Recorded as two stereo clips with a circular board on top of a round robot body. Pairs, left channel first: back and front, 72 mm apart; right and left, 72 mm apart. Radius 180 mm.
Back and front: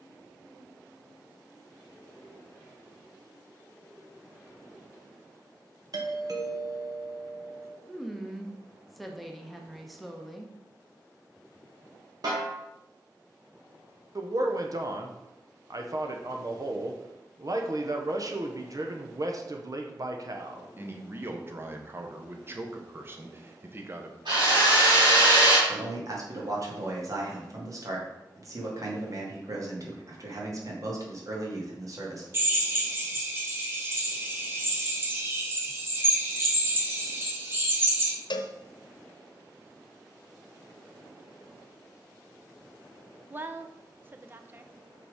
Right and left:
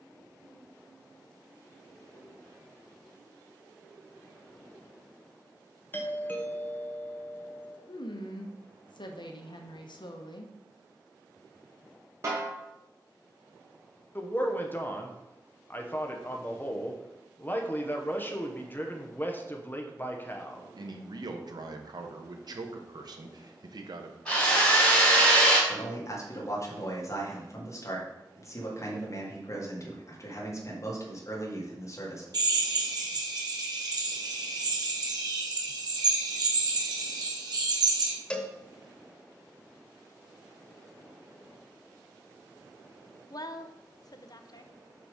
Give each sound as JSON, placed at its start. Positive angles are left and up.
{"t": 5.9, "sound": "a doorbell", "azimuth_deg": -25, "distance_m": 1.6}
{"t": 7.9, "sound": "a woman speaking", "azimuth_deg": -90, "distance_m": 1.1}
{"t": 12.2, "sound": "a snare drum", "azimuth_deg": 35, "distance_m": 1.6}
{"t": 14.2, "sound": "a man speaking", "azimuth_deg": -30, "distance_m": 1.1}
{"t": 20.8, "sound": "a man speaking", "azimuth_deg": 60, "distance_m": 1.1}
{"t": 24.2, "sound": "a drill", "azimuth_deg": -15, "distance_m": 4.5}
{"t": 25.7, "sound": "a man speaking", "azimuth_deg": -40, "distance_m": 2.0}
{"t": 32.3, "sound": "a drill", "azimuth_deg": 60, "distance_m": 1.8}
{"t": 38.3, "sound": "a cowbell", "azimuth_deg": -165, "distance_m": 0.9}
{"t": 43.3, "sound": "a woman speaking", "azimuth_deg": -60, "distance_m": 0.8}